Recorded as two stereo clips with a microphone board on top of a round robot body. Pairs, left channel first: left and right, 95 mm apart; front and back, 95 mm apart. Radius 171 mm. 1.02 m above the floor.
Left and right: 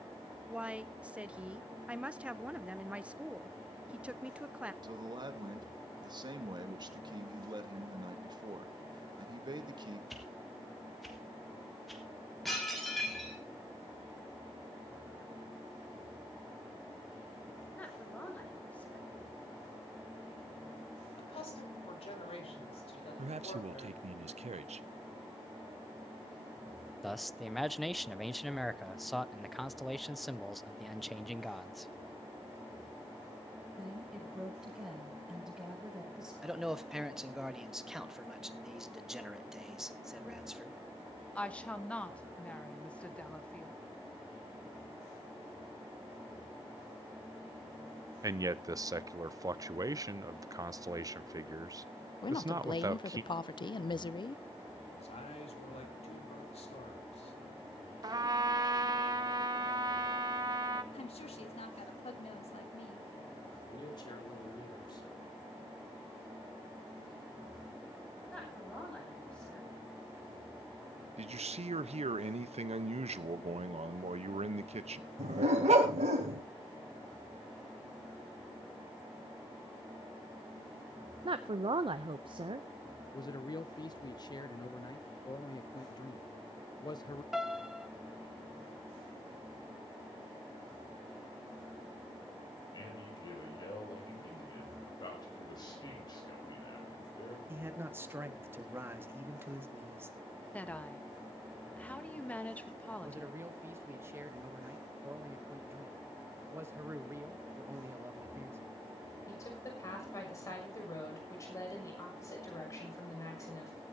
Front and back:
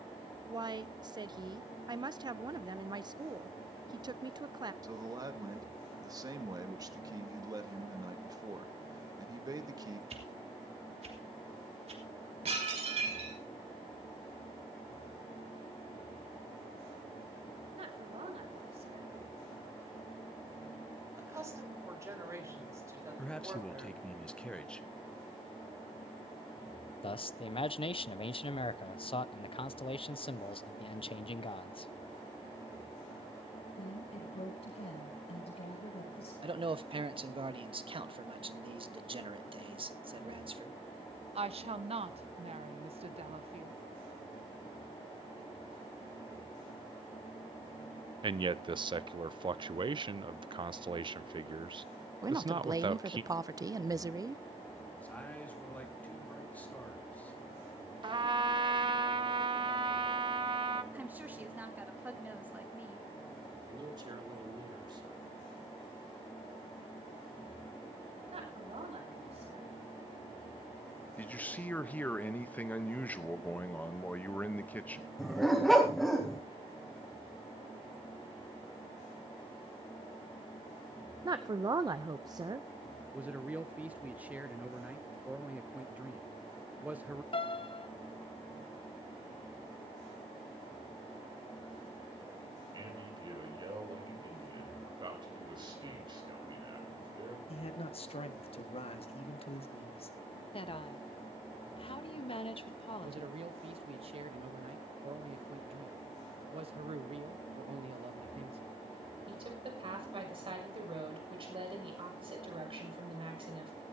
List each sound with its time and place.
0.5 s a woman speaking: 165° right, 0.8 m
4.8 s a man speaking: 135° right, 1.7 m
10.1 s a whoosh: straight behind, 3 m
12.4 s dishes clattering: straight behind, 5 m
17.8 s a woman speaking: 165° left, 3.5 m
21.2 s a woman speaking: 120° left, 4.5 m
23.2 s a man speaking: 80° right, 0.5 m
27.0 s a man speaking: straight ahead, 0.6 m
33.8 s a woman speaking: 5° right, 6.5 m
36.4 s a man speaking: 175° right, 1.4 m
41.4 s a woman speaking: 170° left, 1.1 m
48.2 s a man speaking: 145° right, 0.6 m
52.2 s a woman speaking: 130° left, 0.6 m
55.0 s a man speaking: 75° left, 3 m
58.0 s a trumpet: 140° right, 1.2 m
60.9 s a woman speaking: 105° left, 2 m
63.7 s a man speaking: 135° left, 3.5 m
68.3 s a woman speaking: 170° left, 9 m
71.2 s a man speaking: 75° right, 0.9 m
75.2 s a dog barking: 90° right, 3 m
81.2 s a woman speaking: 130° right, 0.6 m
83.1 s a man speaking: 110° left, 0.9 m
87.3 s a piano: 5° right, 1.1 m
92.7 s a man speaking: 140° left, 6.5 m
97.5 s a man speaking: 20° right, 1.6 m
100.5 s a woman speaking: 15° left, 1.4 m
103.0 s a man speaking: 155° right, 0.9 m
109.3 s a woman speaking: 150° left, 6.5 m